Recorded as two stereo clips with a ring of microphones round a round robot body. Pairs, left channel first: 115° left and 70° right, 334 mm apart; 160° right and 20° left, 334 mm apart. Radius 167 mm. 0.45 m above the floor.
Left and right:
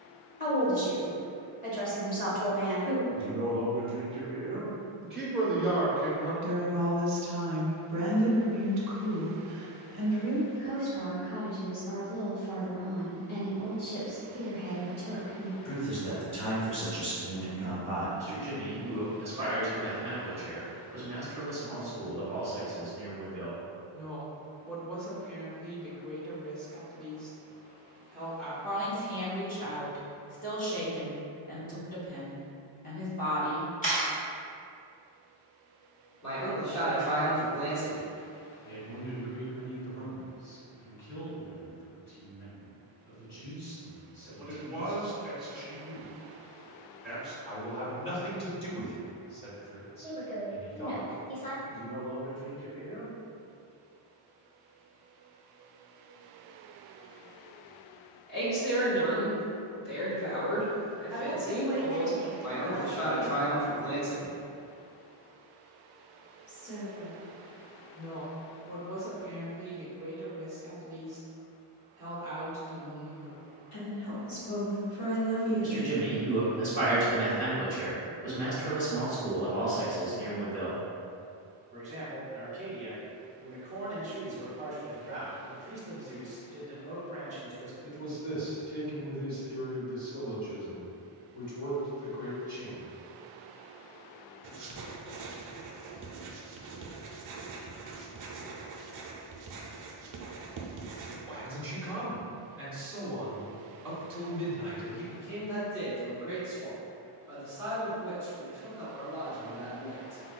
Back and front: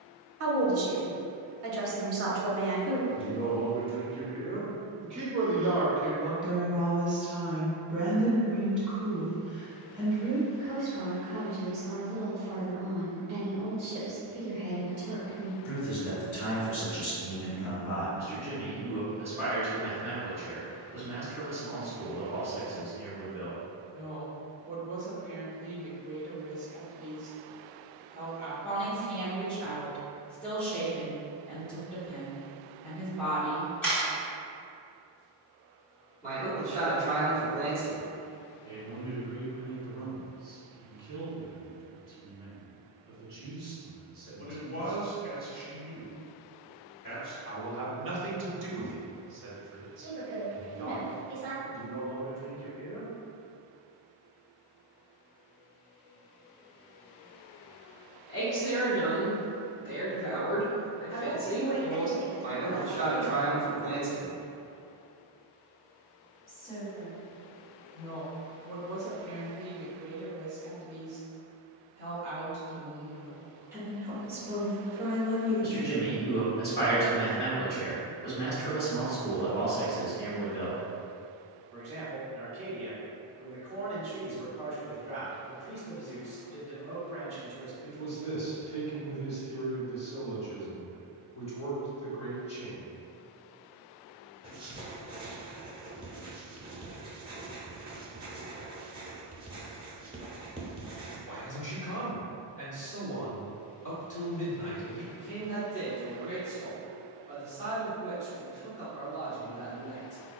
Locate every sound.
0.4 s a woman speaking: 55° left, 1.1 m
3.1 s a man speaking: 110° right, 0.7 m
5.0 s a man speaking: 15° left, 0.7 m
6.4 s a woman speaking: 65° right, 1.0 m
10.5 s a woman speaking: 55° left, 1.7 m
15.7 s a man speaking: 170° right, 1.6 m
18.2 s a man speaking: 45° right, 1.3 m
23.9 s a woman speaking: 30° left, 0.7 m
28.6 s a woman speaking: 120° left, 0.8 m
33.8 s a camera shutter: 120° left, 1.1 m
36.2 s a man speaking: 120° left, 1.7 m
38.6 s a man speaking: 65° left, 1.9 m
44.4 s a man speaking: 155° right, 1.3 m
47.5 s a man speaking: 50° left, 1.0 m
50.0 s a woman speaking: 50° left, 1.7 m
51.6 s a man speaking: 145° left, 1.0 m
58.3 s a woman speaking: 140° left, 1.0 m
61.1 s a woman speaking: 140° right, 0.8 m
62.4 s a man speaking: 70° left, 1.9 m
66.5 s a woman speaking: 130° left, 1.8 m
68.0 s a woman speaking: 5° left, 1.1 m
73.7 s a woman speaking: 105° left, 1.1 m
75.6 s a man speaking: 165° left, 1.1 m
81.7 s a man speaking: 25° right, 1.0 m
87.8 s a man speaking: 135° left, 1.4 m
94.4 s writing: 50° right, 0.6 m
101.3 s a man speaking: 140° right, 0.9 m
105.1 s a man speaking: straight ahead, 1.3 m